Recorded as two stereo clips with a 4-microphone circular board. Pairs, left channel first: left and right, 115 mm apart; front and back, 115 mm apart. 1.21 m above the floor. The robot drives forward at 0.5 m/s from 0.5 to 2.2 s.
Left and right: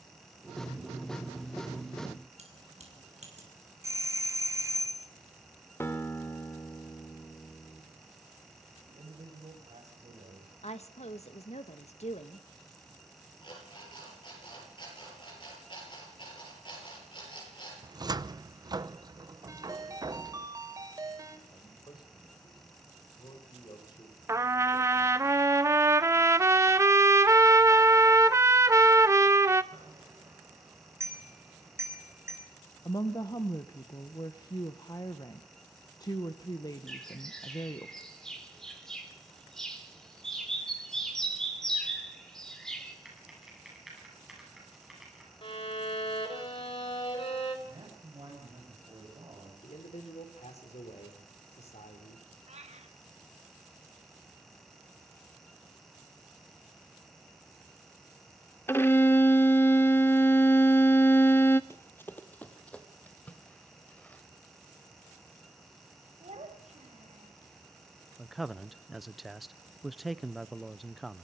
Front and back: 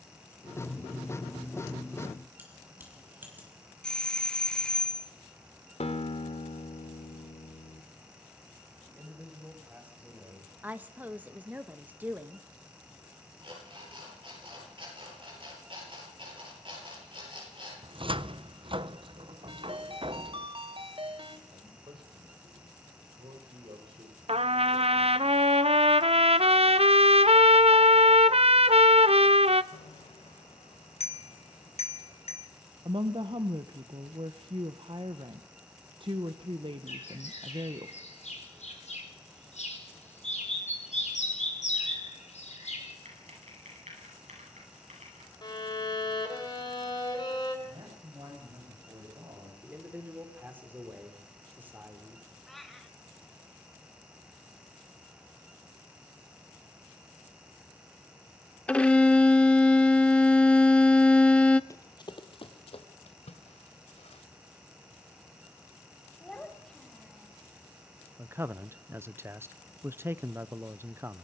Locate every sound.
2.4 s keys jangling: 105° right, 5.5 m
3.8 s a doorbell: 75° right, 1.0 m
5.8 s a guitar: 20° left, 2.5 m
8.9 s a man speaking: 105° right, 7 m
10.6 s a woman speaking: 105° left, 1.5 m
13.4 s an alarm clock: 135° left, 9.5 m
17.8 s a cupboard door: 140° right, 0.6 m
19.5 s a ringtone: 145° right, 1.8 m
21.5 s a man speaking: 140° left, 4.5 m
24.3 s a trumpet: 155° right, 0.7 m
29.7 s a bicycle bell: 25° right, 4 m
32.9 s a woman speaking: 140° left, 1.1 m
36.9 s a bird: 5° left, 4.5 m
43.0 s typing on a keyboard: 175° right, 10 m
45.4 s a violin: 50° left, 4 m
47.6 s a man speaking: 130° right, 7 m
49.6 s a man speaking: 105° left, 4 m
52.5 s a cat meowing: 90° right, 2.5 m
58.7 s a violin: 65° left, 0.6 m
61.7 s running footsteps: 40° left, 1.5 m; by 62.9 s 10° left, 2.5 m
63.1 s a splash: 15° left, 1.9 m
66.2 s a child speaking: 85° right, 3.5 m
68.2 s a man speaking: straight behind, 0.5 m